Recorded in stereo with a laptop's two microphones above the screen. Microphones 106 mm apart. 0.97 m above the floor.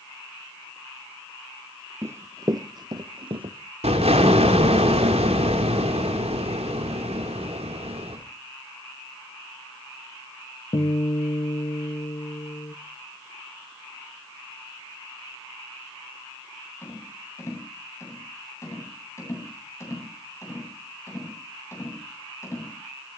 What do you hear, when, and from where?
2.0 s running footsteps: 25° right (ahead or behind), 1.1 m; by 3.5 s 55° right (ahead or behind), 1.6 m
3.8 s an explosion: 75° right (ahead or behind), 3.5 m
10.7 s a guitar: 55° left (ahead or behind), 1.3 m
16.8 s a rattle: 25° left (ahead or behind), 8.5 m